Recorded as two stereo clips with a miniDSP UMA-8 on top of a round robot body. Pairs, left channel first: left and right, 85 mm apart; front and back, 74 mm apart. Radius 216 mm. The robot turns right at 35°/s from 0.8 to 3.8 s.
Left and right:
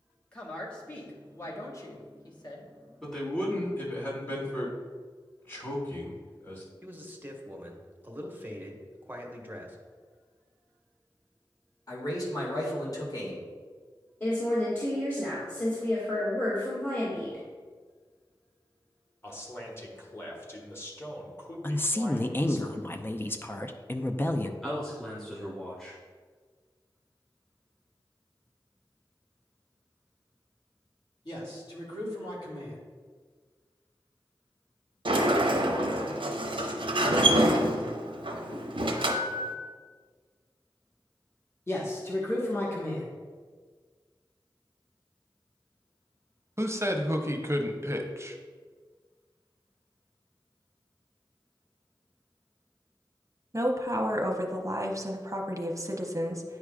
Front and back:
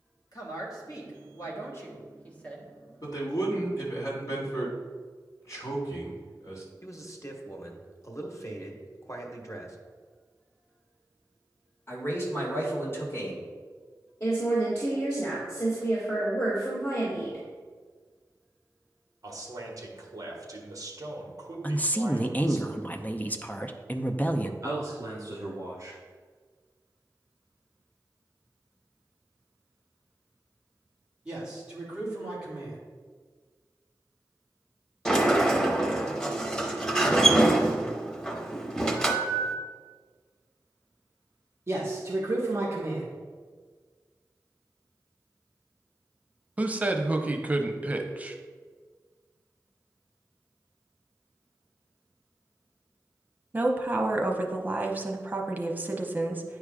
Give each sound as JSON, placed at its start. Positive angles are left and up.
{"t": 0.3, "sound": "a woman speaking", "azimuth_deg": 15, "distance_m": 1.6}
{"t": 3.0, "sound": "a man speaking", "azimuth_deg": 5, "distance_m": 2.5}
{"t": 6.8, "sound": "a man speaking", "azimuth_deg": -30, "distance_m": 1.3}
{"t": 11.9, "sound": "a man speaking", "azimuth_deg": 50, "distance_m": 1.9}
{"t": 14.2, "sound": "a woman speaking", "azimuth_deg": 45, "distance_m": 2.5}
{"t": 19.2, "sound": "a man speaking", "azimuth_deg": 145, "distance_m": 1.5}
{"t": 21.6, "sound": "a woman speaking", "azimuth_deg": 50, "distance_m": 0.7}
{"t": 24.6, "sound": "a man speaking", "azimuth_deg": 165, "distance_m": 2.0}
{"t": 31.2, "sound": "a man speaking", "azimuth_deg": 105, "distance_m": 2.5}
{"t": 35.0, "sound": "a sliding door", "azimuth_deg": -80, "distance_m": 0.7}
{"t": 41.7, "sound": "a man speaking", "azimuth_deg": 140, "distance_m": 1.4}
{"t": 46.6, "sound": "a man speaking", "azimuth_deg": -120, "distance_m": 0.9}
{"t": 53.5, "sound": "a woman speaking", "azimuth_deg": -125, "distance_m": 0.9}